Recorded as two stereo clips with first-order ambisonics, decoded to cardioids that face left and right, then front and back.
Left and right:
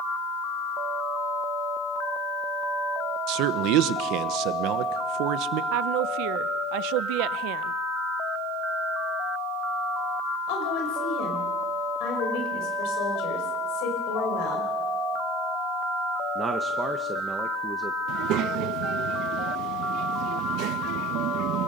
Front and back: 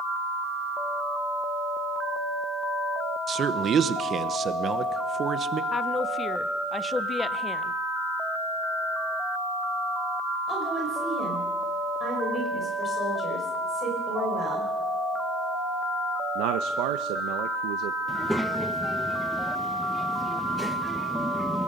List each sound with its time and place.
3.3 s a man speaking: 115° right, 0.9 m
5.7 s a woman speaking: 75° right, 0.6 m
10.5 s a woman speaking: 70° left, 5.5 m
16.4 s a man speaking: 160° right, 0.8 m
18.1 s a child speaking: 90° right, 0.6 m